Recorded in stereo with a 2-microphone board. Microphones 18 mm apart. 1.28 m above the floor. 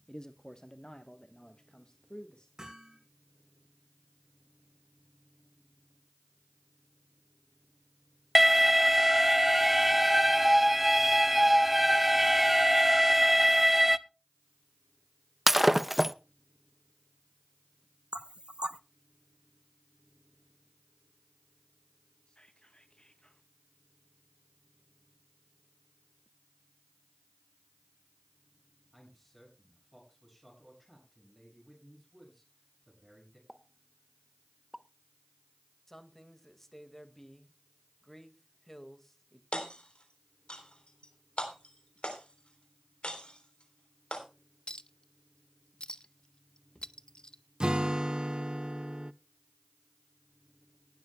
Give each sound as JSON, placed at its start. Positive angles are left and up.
{"t": 0.1, "sound": "a man speaking", "side_deg": 30, "distance_m": 0.6}
{"t": 2.6, "sound": "hammering", "side_deg": -40, "distance_m": 8.0}
{"t": 8.3, "sound": "an alarm", "side_deg": -5, "distance_m": 0.5}
{"t": 15.5, "sound": "breaking glass", "side_deg": -15, "distance_m": 0.5}
{"t": 18.1, "sound": "knocking", "side_deg": -75, "distance_m": 0.7}
{"t": 22.3, "sound": "whispering", "side_deg": 65, "distance_m": 2.0}
{"t": 28.9, "sound": "a man speaking", "side_deg": 0, "distance_m": 6.0}
{"t": 33.5, "sound": "a pop", "side_deg": -15, "distance_m": 0.7}
{"t": 35.9, "sound": "a man speaking", "side_deg": 15, "distance_m": 1.8}
{"t": 39.5, "sound": "hammering", "side_deg": 75, "distance_m": 3.5}
{"t": 44.7, "sound": "a clink", "side_deg": 45, "distance_m": 0.6}
{"t": 47.6, "sound": "a guitar", "side_deg": -45, "distance_m": 0.5}